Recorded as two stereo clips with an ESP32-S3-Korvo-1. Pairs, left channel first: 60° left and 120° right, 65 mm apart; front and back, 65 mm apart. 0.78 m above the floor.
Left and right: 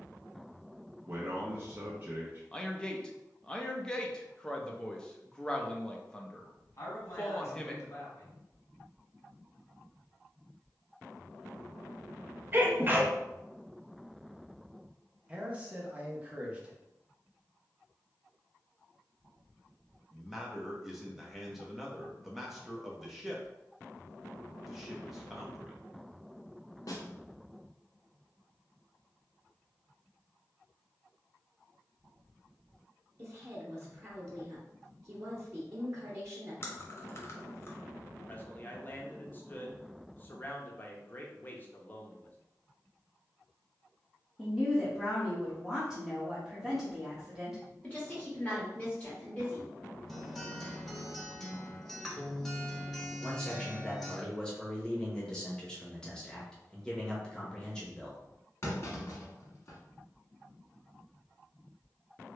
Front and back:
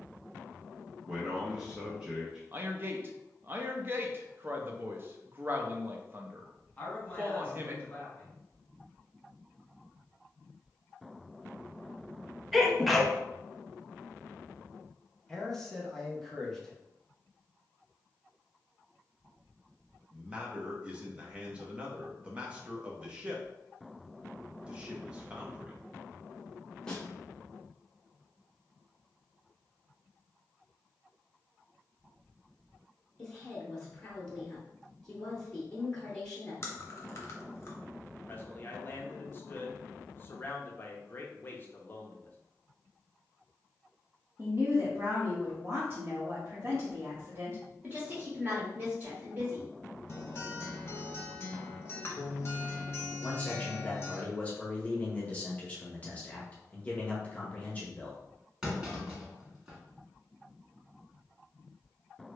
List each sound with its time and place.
1.1 s a man speaking: 115° right, 0.7 m
2.5 s a man speaking: 135° left, 0.6 m
6.8 s a man speaking: 65° left, 1.4 m
12.5 s a sneeze: 90° right, 0.7 m
15.3 s a man speaking: 75° right, 0.8 m
20.1 s a man speaking: 155° left, 0.7 m
26.9 s a snare drum: 80° left, 0.8 m
33.2 s a woman speaking: 75° right, 1.0 m
36.6 s chewing: 25° left, 0.8 m
38.3 s a man speaking: 25° left, 0.6 m
44.4 s a woman speaking: 160° left, 1.1 m
47.8 s a woman speaking: 125° left, 1.7 m
50.1 s a guitar: 30° right, 0.7 m
53.2 s a man speaking: 5° left, 1.0 m
58.6 s a clunk: 105° left, 1.3 m